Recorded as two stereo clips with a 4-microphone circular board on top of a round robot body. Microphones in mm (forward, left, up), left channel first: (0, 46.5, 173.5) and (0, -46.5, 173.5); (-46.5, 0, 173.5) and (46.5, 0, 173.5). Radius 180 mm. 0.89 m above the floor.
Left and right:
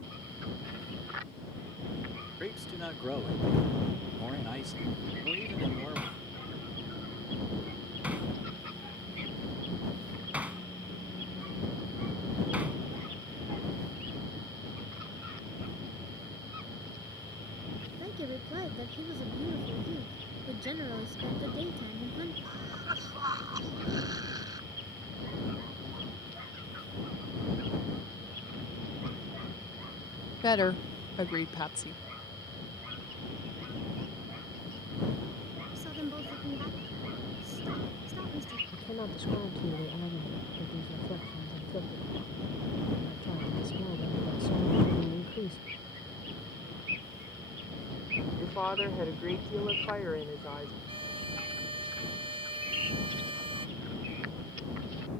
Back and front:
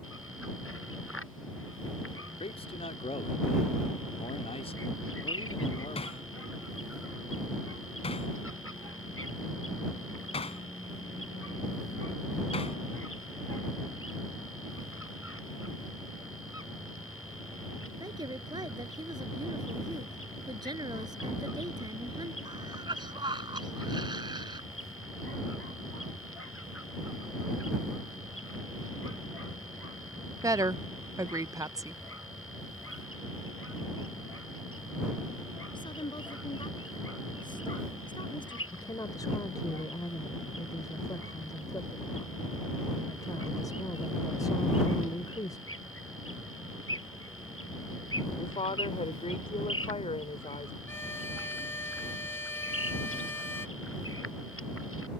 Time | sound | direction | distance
2.4 | a man speaking | straight behind | ?
6.0 | hammering | 165° right | ?
18.0 | a woman speaking | 45° right | ?
22.4 | a cough | 40° right | ?
30.4 | a woman speaking | 50° left | ?
35.8 | a woman speaking | 145° right | ?
38.7 | a woman speaking | 130° left | ?
48.4 | a woman speaking | 170° left | ?
50.9 | a violin | 115° right | ?